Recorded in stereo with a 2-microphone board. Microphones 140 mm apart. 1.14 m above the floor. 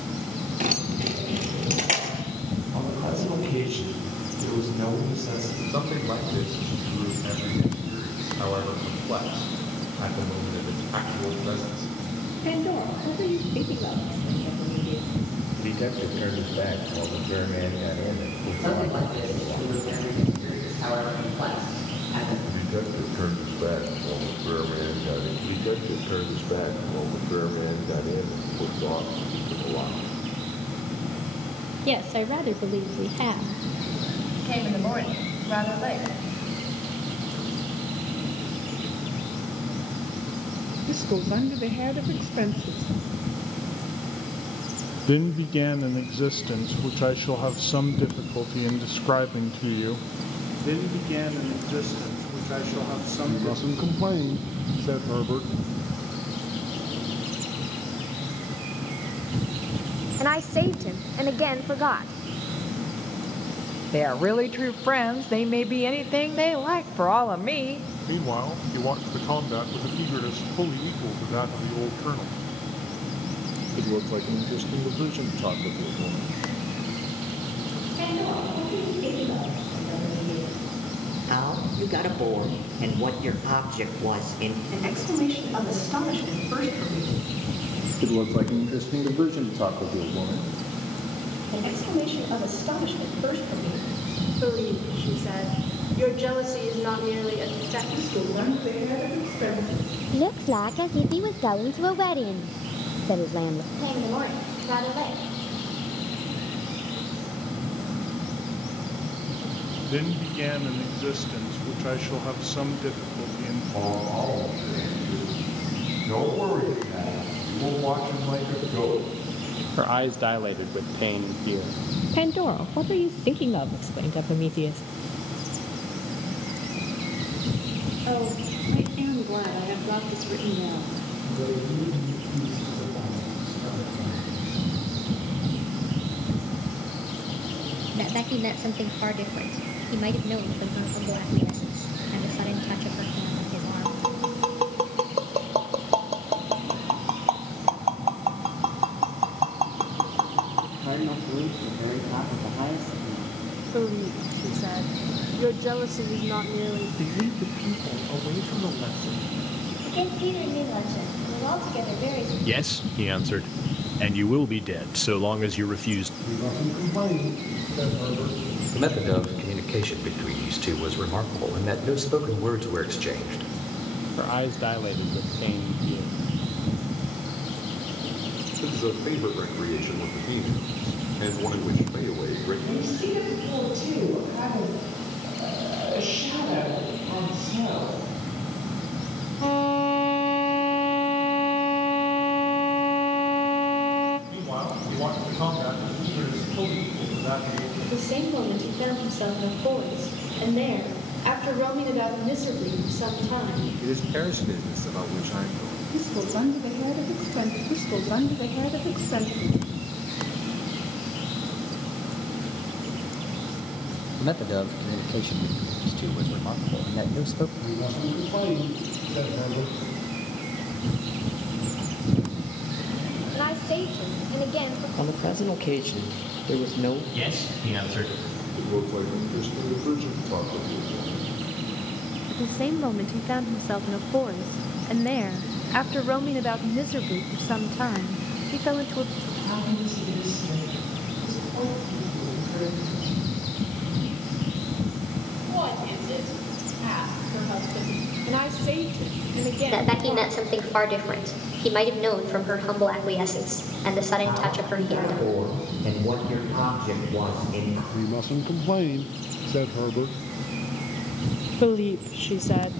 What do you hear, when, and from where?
0.6 s keys jangling: 65° right (ahead or behind), 2.5 m
2.7 s a man speaking: 45° right (ahead or behind), 8.5 m
5.7 s a man speaking: 30° right (ahead or behind), 4.5 m
12.4 s a woman speaking: 85° left, 2.5 m
15.6 s a man speaking: 70° left (ahead or behind), 5 m
18.6 s a man speaking: 50° right (ahead or behind), 9.5 m
22.5 s a man speaking: 30° right (ahead or behind), 4 m
25.4 s a man speaking: 45° left (ahead or behind), 3 m
31.9 s a woman speaking: 50° right (ahead or behind), 1.6 m
34.4 s a woman speaking: 5° left (ahead or behind), 6 m
40.9 s a woman speaking: 65° right (ahead or behind), 1.2 m
45.1 s a man speaking: 35° left (ahead or behind), 0.8 m
50.6 s a man speaking: 20° right (ahead or behind), 4 m
53.2 s a man speaking: 30° right (ahead or behind), 1.1 m
60.2 s a woman speaking: 20° right (ahead or behind), 0.5 m
63.9 s a woman speaking: 10° left (ahead or behind), 0.7 m
68.1 s a man speaking: 25° left (ahead or behind), 0.8 m
73.8 s a man speaking: 50° right (ahead or behind), 1.0 m
78.0 s a woman speaking: 80° right, 9 m
81.3 s a man speaking: 85° right, 2.5 m
84.7 s a woman speaking: 10° right (ahead or behind), 8.5 m
88.0 s a man speaking: 30° right (ahead or behind), 2 m
91.5 s a woman speaking: 45° right (ahead or behind), 6 m
94.4 s a woman speaking: 5° right (ahead or behind), 5 m
97.9 s a woman speaking: 85° right, 5.5 m
100.1 s a woman speaking: 30° left (ahead or behind), 0.5 m
103.7 s a woman speaking: 25° right (ahead or behind), 3.5 m
109.9 s a man speaking: 5° right (ahead or behind), 1.6 m
113.7 s a man speaking: 20° right (ahead or behind), 7.5 m
119.8 s a man speaking: 40° right (ahead or behind), 1.0 m
122.1 s a woman speaking: 45° left (ahead or behind), 0.5 m
128.1 s a woman speaking: 85° right, 2.5 m
131.3 s a man speaking: 30° right (ahead or behind), 7.5 m
137.9 s a woman speaking: 75° right (ahead or behind), 1.4 m
143.8 s tapping: 50° right (ahead or behind), 0.7 m
150.8 s a man speaking: 45° right (ahead or behind), 2.5 m
153.7 s a woman speaking: 25° right (ahead or behind), 0.8 m
157.0 s a man speaking: 10° left (ahead or behind), 1.5 m
159.8 s a woman speaking: 45° left (ahead or behind), 6.5 m
162.5 s a man speaking: centre (ahead or behind), 0.5 m
166.2 s a man speaking: 10° right (ahead or behind), 5.5 m
168.8 s a man speaking: 5° right (ahead or behind), 3 m
174.2 s a man speaking: 40° left (ahead or behind), 0.7 m
178.6 s a man speaking: 30° left (ahead or behind), 3 m
182.7 s a woman speaking: 65° right (ahead or behind), 9 m
189.4 s a violin: 45° left (ahead or behind), 1.1 m
194.3 s a man speaking: 35° right (ahead or behind), 6 m
197.8 s a woman speaking: 50° right (ahead or behind), 5.5 m
203.8 s a man speaking: 15° right (ahead or behind), 1.8 m
205.9 s a woman speaking: 40° right (ahead or behind), 3 m
207.7 s a woman speaking: 35° left (ahead or behind), 2.5 m
214.2 s a man speaking: 30° left (ahead or behind), 0.9 m
217.6 s a man speaking: 75° left (ahead or behind), 5 m
223.3 s a woman speaking: 40° left (ahead or behind), 2.5 m
225.0 s a man speaking: 70° left (ahead or behind), 2.0 m
227.1 s a man speaking: 10° right (ahead or behind), 8.5 m
228.6 s a man speaking: 45° right (ahead or behind), 4.5 m
232.3 s a woman speaking: 10° left (ahead or behind), 1.0 m
239.3 s a woman speaking: 75° right (ahead or behind), 9 m
245.4 s a woman speaking: 60° right (ahead or behind), 5.5 m
248.3 s a woman speaking: 50° right (ahead or behind), 2.5 m
249.7 s a woman speaking: 5° left (ahead or behind), 4 m
254.2 s a man speaking: 85° right, 4.5 m
257.9 s a man speaking: 80° left, 0.7 m
261.6 s a woman speaking: 50° left (ahead or behind), 0.6 m